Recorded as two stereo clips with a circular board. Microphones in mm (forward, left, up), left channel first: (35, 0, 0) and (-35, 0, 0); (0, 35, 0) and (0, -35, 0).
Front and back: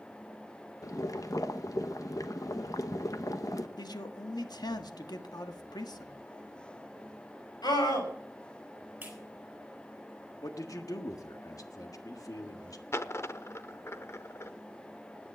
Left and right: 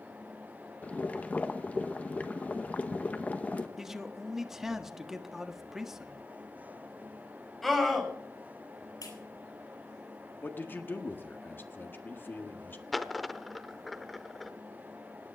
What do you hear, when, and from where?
0.8 s boiling: 25° left, 1.1 m
3.8 s a man speaking: 5° right, 1.5 m
7.6 s a scream: 5° left, 6 m
9.0 s a clap: 110° left, 5 m
10.4 s a man speaking: 30° left, 1.5 m
12.9 s a dropped coin: straight ahead, 0.8 m